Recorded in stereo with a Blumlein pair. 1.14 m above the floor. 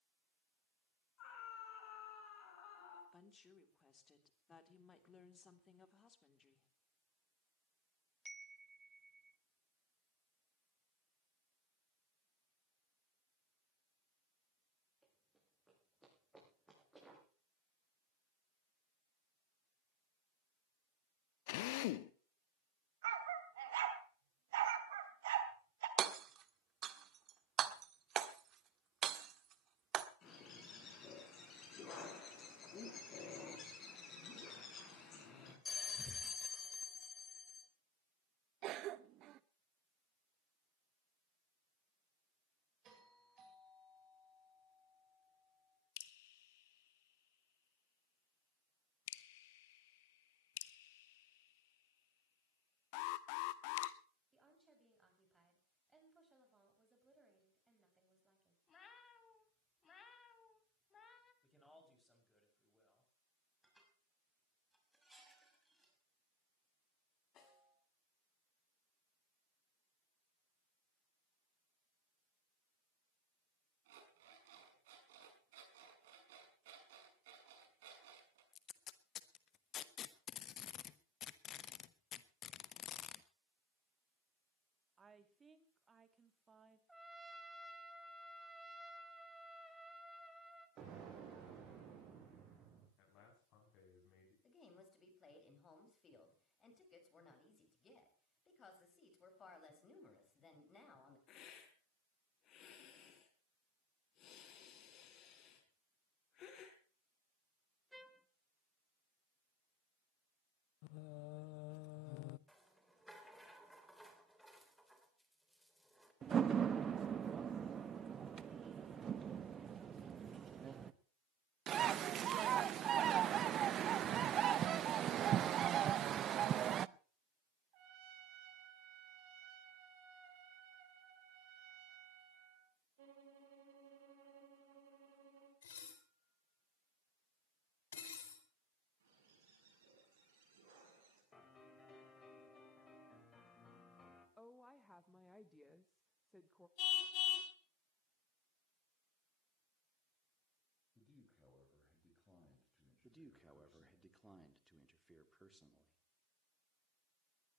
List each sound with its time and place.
1.2 s a scream: 35° left, 10 m; by 3.0 s 45° left, 10.5 m
3.1 s a woman speaking: 20° left, 3 m
8.2 s a chime: 5° right, 0.8 m
15.0 s running footsteps: 10° right, 9.5 m
21.5 s a drill: 50° left, 1.1 m
23.0 s a dog barking: 60° right, 2.5 m
26.0 s hammering: 30° right, 1.6 m
30.2 s a bird: 25° left, 8 m
35.6 s a bell: 20° left, 2 m
38.6 s a cough: 35° right, 1.2 m
42.9 s a doorbell: 25° right, 8 m
46.0 s dripping: 55° left, 1.2 m
52.9 s an alarm: 45° left, 1.3 m
54.3 s a woman speaking: 15° right, 6.5 m
58.7 s a cat meowing: 25° left, 3 m
61.4 s a man speaking: 10° left, 6.5 m
63.6 s dishes clattering: 10° right, 6 m
67.4 s a snare drum: 30° left, 7 m
73.9 s an alarm clock: 55° right, 6 m
78.5 s tape being pulled: 30° left, 1.3 m
85.0 s a woman speaking: 15° right, 3 m
86.9 s a trumpet: 5° right, 2.5 m
90.8 s an explosion: 30° right, 8 m
93.0 s a man speaking: 40° left, 7.5 m
94.4 s a woman speaking: 20° left, 6 m
101.3 s a hiss: 35° left, 4 m
107.9 s a trumpet: straight ahead, 1.7 m
110.8 s singing: 45° left, 0.6 m
112.5 s a rattle: 5° right, 3.5 m
116.2 s a door slam: 20° right, 1.2 m
121.7 s a bird: 25° right, 0.6 m
127.7 s a trumpet: 45° right, 4 m
133.0 s a violin: 55° right, 5 m
135.6 s dishes clattering: 65° left, 3 m
139.0 s a bird: 65° right, 8 m
141.3 s a piano: 20° left, 4 m
144.4 s a woman speaking: 5° left, 1.1 m
146.8 s a car horn: 40° left, 3.5 m
150.9 s a man speaking: 10° left, 6 m
153.0 s a man speaking: 5° right, 2.5 m